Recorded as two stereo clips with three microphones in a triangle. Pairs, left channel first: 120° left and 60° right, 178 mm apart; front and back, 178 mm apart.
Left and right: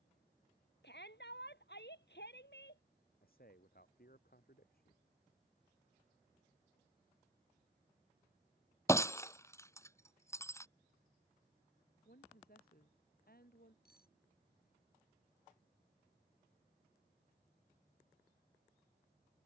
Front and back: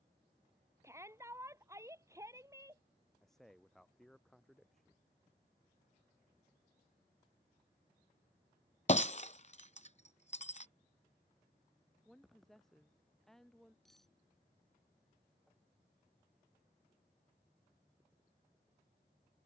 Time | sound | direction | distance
0.8 | a shout | 105° left | ?
3.2 | a man speaking | 90° left | ?
8.9 | breaking glass | 45° left | ?
12.1 | a woman speaking | 90° left | ?
13.8 | cutlery clinking | 90° left | ?